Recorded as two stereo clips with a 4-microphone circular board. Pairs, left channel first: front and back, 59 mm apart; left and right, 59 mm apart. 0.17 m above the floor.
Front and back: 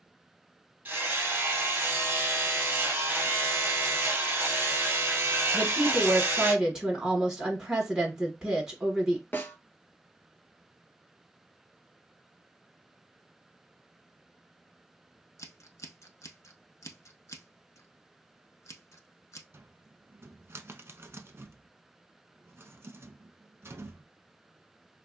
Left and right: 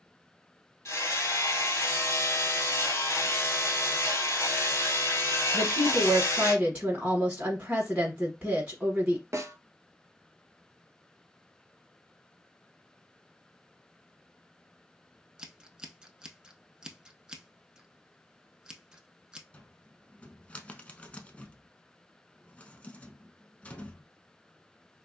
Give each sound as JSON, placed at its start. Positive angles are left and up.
{"t": 0.8, "sound": "hammering", "azimuth_deg": 130, "distance_m": 1.2}
{"t": 5.5, "sound": "a woman speaking", "azimuth_deg": -120, "distance_m": 1.2}
{"t": 9.3, "sound": "a snare drum", "azimuth_deg": -55, "distance_m": 0.6}
{"t": 15.4, "sound": "scissors", "azimuth_deg": -15, "distance_m": 0.6}
{"t": 19.5, "sound": "a cupboard door", "azimuth_deg": 155, "distance_m": 0.5}